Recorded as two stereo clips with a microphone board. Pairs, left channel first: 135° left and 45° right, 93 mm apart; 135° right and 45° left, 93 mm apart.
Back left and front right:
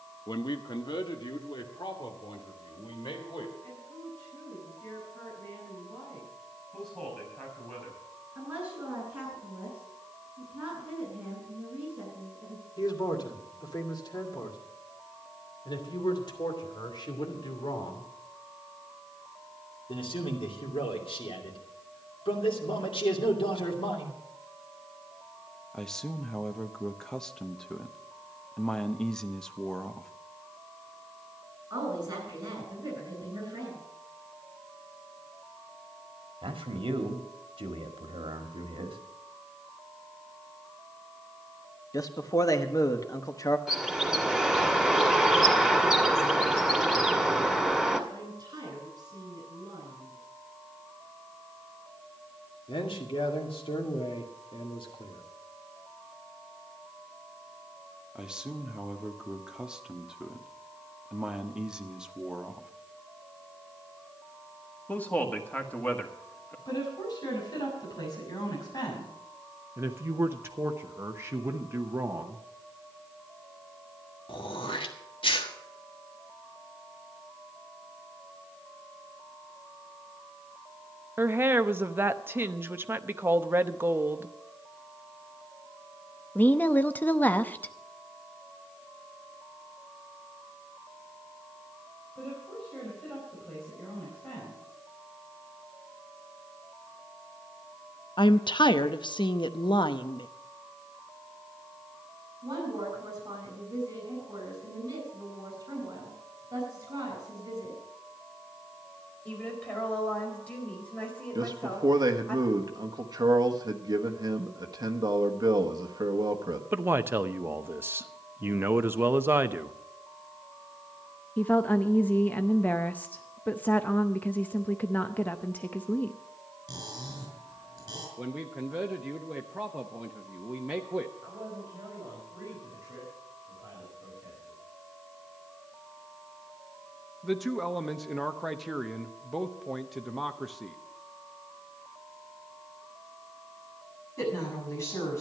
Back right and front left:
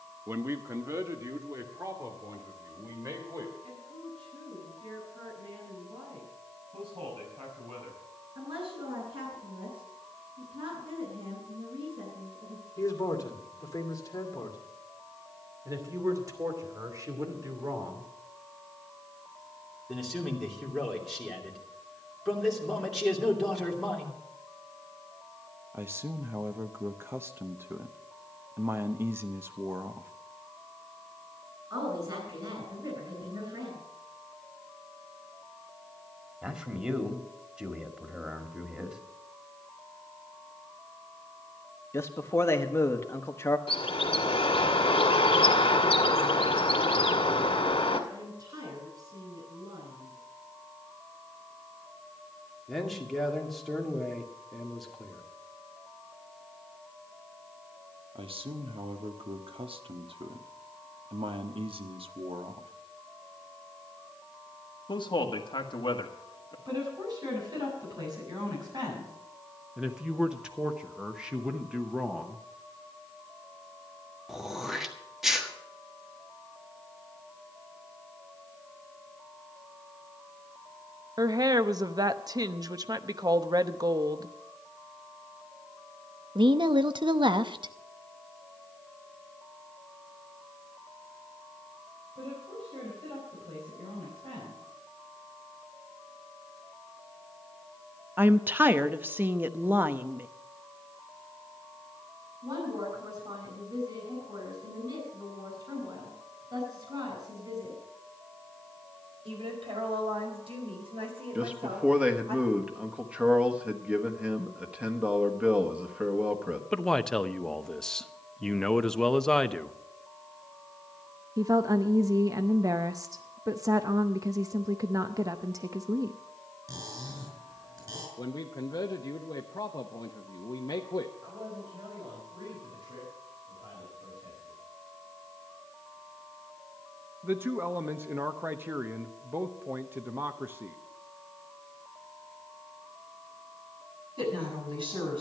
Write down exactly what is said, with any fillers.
When we've converted you to a proper point of view, we may quit. And who too, you're part man and wife. Who's holding Captain Weather? Unless you're our capitalist, you can't visit him in the recesses of his... He is Barton, the famous Ted Barton. And if you were to torture her, she wouldn't do wrong. Then assuming the heroic, she added, from this moment she is no daughter of mine. I soon, however, grew accustomed to it, and my uneasiness wore off. Always after that, the river had been her friend. Not from you, Juliet put her arm through his. Just before they had moved, Uncle Charles... Then she gathered stern way and was clear. I soon, however, grew accustomed to it, and my uneasiness wore off. Who's holding Doctor Weather? But of course you're to fit up the place at your own expense. And if you were to torture her, she wouldn't do wrong. Her hair was of that tinge which might be called red gold. Lean a little to the left. But of course you're to fit up the place at your own expense. I'm tired of seeing it lying me. One war correspondent who visited headquarters in the midst of the war's turmoil thus describes his visit. Even if parallel lines do meet, and I see it Just myself, before they had I... moved, Uncle Charles had given him a ten dollar bill as a farewell present. But why tell you all this? You know it as well as I do. He felt uneasy and embarrassed, but sat on because he simply could not get up and take his leave. When we've converted you to a proper point of view, we may quit. I wasn't counting on free for the trip, the pilot protested. The two elements in our criterion both point to democracy. It not only serves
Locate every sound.
0.3 s a man speaking: 105° left, 0.7 m; by 3.5 s 100° left, 3 m
3.6 s a woman speaking: 65° left, 7.5 m
6.7 s a man speaking: 50° left, 6 m
8.3 s a woman speaking: 25° left, 7.5 m
12.8 s a man speaking: 175° left, 2.5 m
15.7 s a man speaking: 100° left, 2.5 m
19.9 s a man speaking: 135° left, 3 m
25.7 s a man speaking: 60° left, 0.8 m
31.7 s a woman speaking: 10° left, 9 m
36.4 s a man speaking: 35° right, 1.9 m
41.9 s a man speaking: 170° left, 1.2 m
43.7 s a bird: 135° right, 2 m
48.1 s a woman speaking: straight ahead, 8.5 m
52.7 s a man speaking: 140° left, 2.5 m
58.1 s a man speaking: 35° left, 1.2 m
64.9 s a man speaking: 155° right, 1.6 m
66.7 s a woman speaking: 90° left, 6.5 m
69.8 s a man speaking: 25° right, 1.0 m
74.3 s throat clearing: 130° left, 1.5 m
81.2 s a woman speaking: 15° left, 0.6 m
86.3 s a woman speaking: 65° left, 0.7 m
92.2 s a woman speaking: 55° left, 5 m
98.2 s a woman speaking: 115° left, 0.7 m
102.4 s a woman speaking: 5° left, 8.5 m
109.2 s a woman speaking: 60° left, 5 m
111.3 s a man speaking: 25° right, 1.3 m
116.7 s a man speaking: 60° right, 0.6 m
121.4 s a woman speaking: 70° left, 0.6 m
126.7 s cutlery clinking: straight ahead, 5.5 m
128.2 s a man speaking: 120° right, 0.8 m
131.2 s a man speaking: 15° left, 5 m
137.2 s a man speaking: 45° left, 0.7 m
144.2 s a woman speaking: 75° left, 7 m